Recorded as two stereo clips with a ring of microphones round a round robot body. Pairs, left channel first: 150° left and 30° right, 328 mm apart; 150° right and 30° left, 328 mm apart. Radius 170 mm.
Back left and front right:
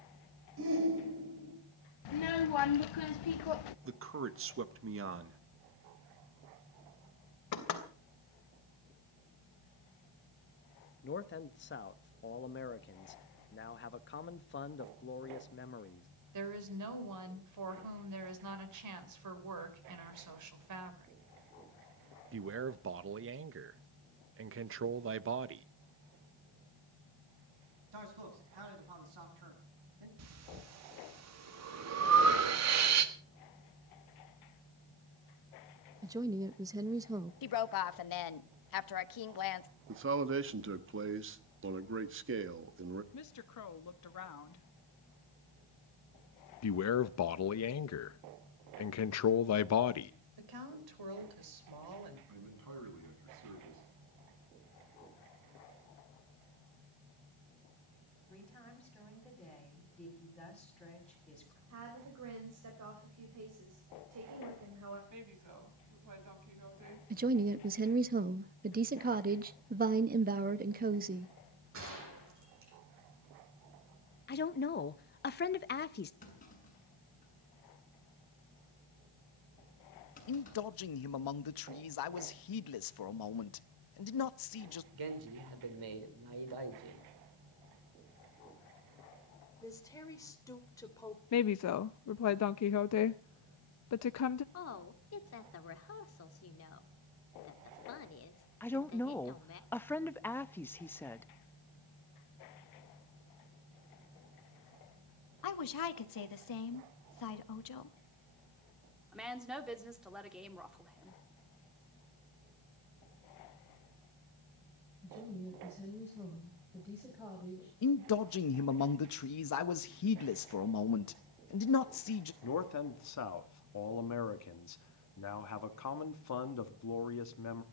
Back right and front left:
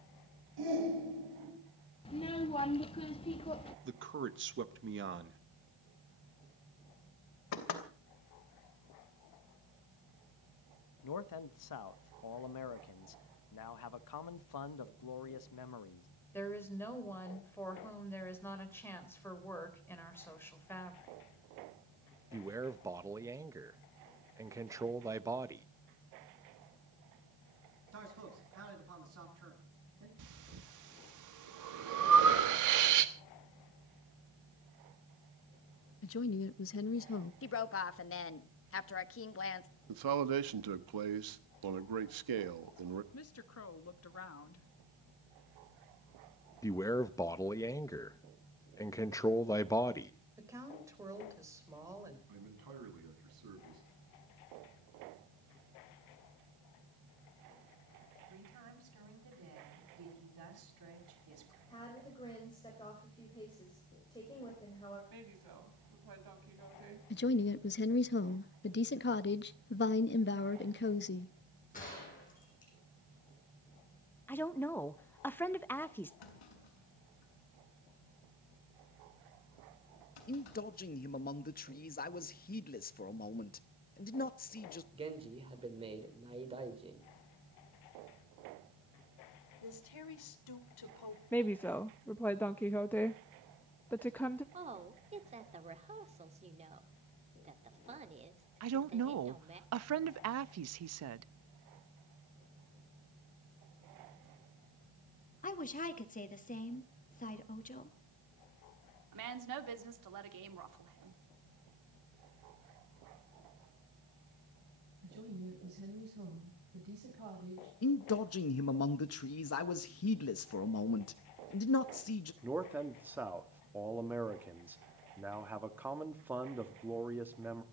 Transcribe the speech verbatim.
No one, because Peacock... The current swept me on. North and South, all Americans, now have a common fund of glorious memories. There is no one for whom there is not a chance for work in our social fabric. Beware of bodily anger, and control thy body. Stars hooves pounded upon the soft current. Adjoining it was Henry's home. He broke off, and then, after a keen glance... Consolidation took place on a great scale in... Mister Crow looked around. Beware of bodily anger, and control thy body. The Count world is small and... I am entirely at your service. Three times during the day did he thus stretch his... Pat with a grin stepped off a few paces, taking with him, however... Maybe so, replied Don Quixote. Adjoining it was Henry's home, a decent cottage, vine-embowered and cozy. I don't know. A friend of Affy's... In dodging him among the trees, I was heedless for a moment, and did not see just... Genji had been made Naidaijin. Does Terry stoop to poke... Maybe so, replied Don Quixote. But to come to... Oh, it's at the rehearsals, you know, that the fun is... I don't know. A friend of Affy's, he said. I wish I could say the same, sighed Ojo. A man's no business to let a game ruffle him. Adjoining it was Henry's home, a decent cottage. In dodging him among the trees, I was heedless for a moment, and did not see... North and South, all Americans, now have a common fund of glorious memories.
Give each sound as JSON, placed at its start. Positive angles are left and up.
{"t": 0.6, "sound": "a shout", "azimuth_deg": 20, "distance_m": 3.5}
{"t": 2.0, "sound": "a child speaking", "azimuth_deg": 135, "distance_m": 0.6}
{"t": 3.9, "sound": "a man speaking", "azimuth_deg": -5, "distance_m": 1.2}
{"t": 7.5, "sound": "knocking", "azimuth_deg": -175, "distance_m": 3.0}
{"t": 11.0, "sound": "a man speaking", "azimuth_deg": -160, "distance_m": 1.0}
{"t": 16.3, "sound": "a woman speaking", "azimuth_deg": -65, "distance_m": 3.5}
{"t": 22.3, "sound": "a man speaking", "azimuth_deg": -45, "distance_m": 0.8}
{"t": 27.9, "sound": "a man speaking", "azimuth_deg": -20, "distance_m": 9.0}
{"t": 30.2, "sound": "breathing", "azimuth_deg": 5, "distance_m": 1.7}
{"t": 36.0, "sound": "a woman speaking", "azimuth_deg": -110, "distance_m": 0.6}
{"t": 37.4, "sound": "a woman speaking", "azimuth_deg": 160, "distance_m": 1.0}
{"t": 39.9, "sound": "a man speaking", "azimuth_deg": 20, "distance_m": 1.3}
{"t": 43.1, "sound": "a woman speaking", "azimuth_deg": 170, "distance_m": 1.7}
{"t": 46.6, "sound": "a man speaking", "azimuth_deg": 130, "distance_m": 0.7}
{"t": 50.4, "sound": "a woman speaking", "azimuth_deg": -50, "distance_m": 4.0}
{"t": 52.3, "sound": "a man speaking", "azimuth_deg": 5, "distance_m": 8.5}
{"t": 58.3, "sound": "a woman speaking", "azimuth_deg": 65, "distance_m": 7.0}
{"t": 61.7, "sound": "a woman speaking", "azimuth_deg": -75, "distance_m": 4.0}
{"t": 65.1, "sound": "a woman speaking", "azimuth_deg": 5, "distance_m": 6.0}
{"t": 67.1, "sound": "a woman speaking", "azimuth_deg": -95, "distance_m": 0.8}
{"t": 71.7, "sound": "a gunshot", "azimuth_deg": -85, "distance_m": 8.5}
{"t": 74.3, "sound": "a woman speaking", "azimuth_deg": 130, "distance_m": 0.8}
{"t": 76.2, "sound": "a clunk", "azimuth_deg": -145, "distance_m": 6.5}
{"t": 80.3, "sound": "a man speaking", "azimuth_deg": 150, "distance_m": 0.9}
{"t": 84.9, "sound": "a man speaking", "azimuth_deg": -45, "distance_m": 4.0}
{"t": 89.6, "sound": "a woman speaking", "azimuth_deg": -130, "distance_m": 2.5}
{"t": 91.3, "sound": "a woman speaking", "azimuth_deg": 125, "distance_m": 0.5}
{"t": 94.5, "sound": "a woman speaking", "azimuth_deg": 100, "distance_m": 1.9}
{"t": 98.6, "sound": "a woman speaking", "azimuth_deg": 65, "distance_m": 0.6}
{"t": 105.4, "sound": "a woman speaking", "azimuth_deg": 145, "distance_m": 1.6}
{"t": 109.1, "sound": "a woman speaking", "azimuth_deg": 60, "distance_m": 2.5}
{"t": 115.0, "sound": "a woman speaking", "azimuth_deg": 55, "distance_m": 5.5}
{"t": 117.8, "sound": "a man speaking", "azimuth_deg": 175, "distance_m": 0.8}
{"t": 122.4, "sound": "a man speaking", "azimuth_deg": 115, "distance_m": 1.6}